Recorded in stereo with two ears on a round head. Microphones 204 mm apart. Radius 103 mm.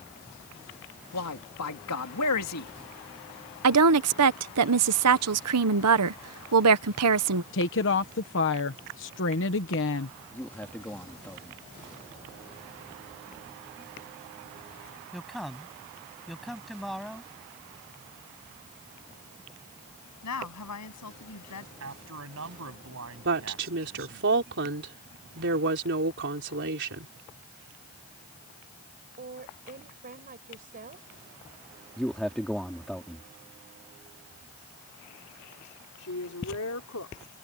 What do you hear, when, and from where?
1.1 s a man speaking: 85° left
3.6 s a woman speaking: 75° right (ahead or behind)
7.5 s a woman speaking: 55° left (ahead or behind)
10.3 s a man speaking: 10° left (ahead or behind)
15.1 s a man speaking: centre (ahead or behind)
20.2 s a woman speaking: 85° left
21.8 s a man speaking: 60° right (ahead or behind)
23.2 s a woman speaking: 50° right (ahead or behind)
29.2 s a woman speaking: 40° right (ahead or behind)
32.0 s a man speaking: centre (ahead or behind)
36.0 s a woman speaking: 65° left (ahead or behind)